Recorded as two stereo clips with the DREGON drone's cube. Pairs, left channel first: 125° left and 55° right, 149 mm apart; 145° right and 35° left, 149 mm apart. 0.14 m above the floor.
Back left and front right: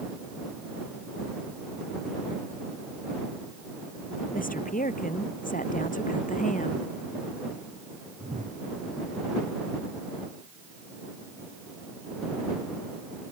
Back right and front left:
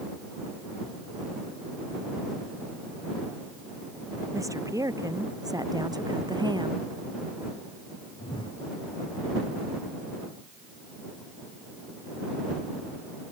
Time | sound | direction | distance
4.3 | a woman speaking | 105° left | ?
8.2 | a whoosh | 90° right | ?